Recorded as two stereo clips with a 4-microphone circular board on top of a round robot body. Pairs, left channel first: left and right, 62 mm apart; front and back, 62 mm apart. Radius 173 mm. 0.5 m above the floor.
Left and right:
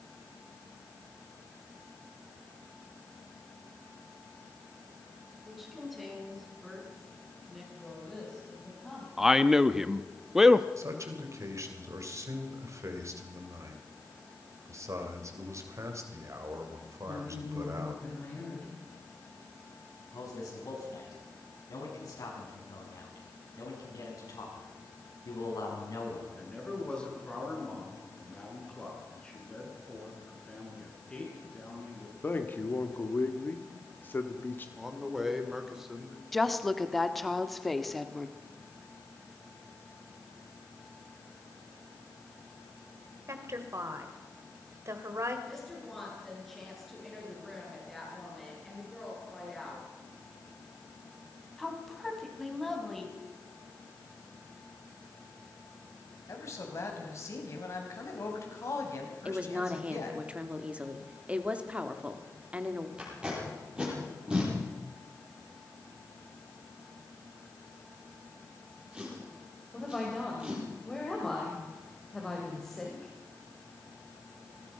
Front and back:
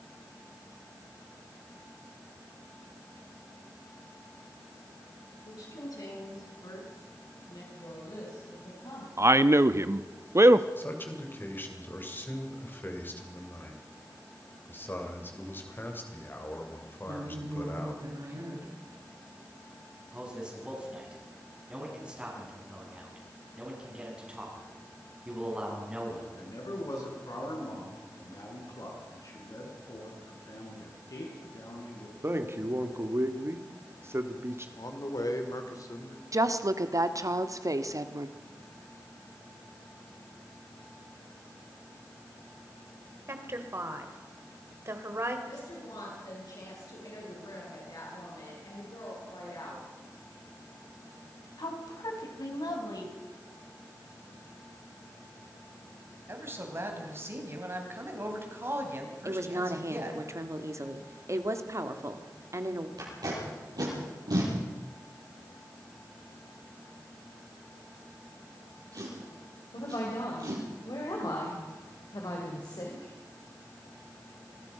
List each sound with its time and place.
5.5 s a woman speaking: straight ahead, 7 m
7.7 s a woman speaking: 10° left, 5.5 m
9.2 s a man speaking: 170° right, 0.9 m
10.8 s a man speaking: 55° right, 3.5 m
17.1 s a woman speaking: 150° left, 8.5 m
20.1 s a man speaking: 105° left, 7.5 m
26.4 s a man speaking: 15° left, 7 m
32.2 s a man speaking: 145° left, 2 m
34.8 s a man speaking: 5° right, 3 m
36.3 s a woman speaking: straight behind, 1.5 m
43.3 s a woman speaking: 130° right, 2.5 m
45.5 s a woman speaking: straight ahead, 8 m
51.6 s a woman speaking: 5° left, 4.5 m
56.3 s a man speaking: 130° left, 4 m
59.2 s a woman speaking: 155° right, 2 m
63.0 s tape being pulled: 165° right, 8 m
69.7 s a woman speaking: 10° left, 4 m